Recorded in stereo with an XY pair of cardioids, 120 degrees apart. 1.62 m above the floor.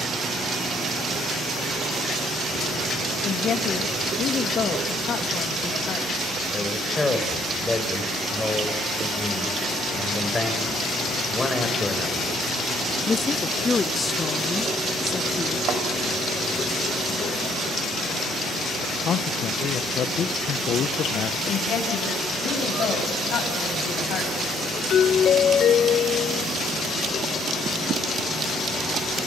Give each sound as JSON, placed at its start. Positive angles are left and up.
{"t": 3.2, "sound": "a woman speaking", "azimuth_deg": 50, "distance_m": 2.0}
{"t": 6.5, "sound": "a man speaking", "azimuth_deg": 15, "distance_m": 6.0}
{"t": 13.1, "sound": "a woman speaking", "azimuth_deg": 25, "distance_m": 0.6}
{"t": 15.7, "sound": "a thud", "azimuth_deg": -60, "distance_m": 4.0}
{"t": 19.1, "sound": "a man speaking", "azimuth_deg": 55, "distance_m": 1.3}
{"t": 21.5, "sound": "a woman speaking", "azimuth_deg": 60, "distance_m": 9.5}
{"t": 24.9, "sound": "a doorbell", "azimuth_deg": 50, "distance_m": 0.7}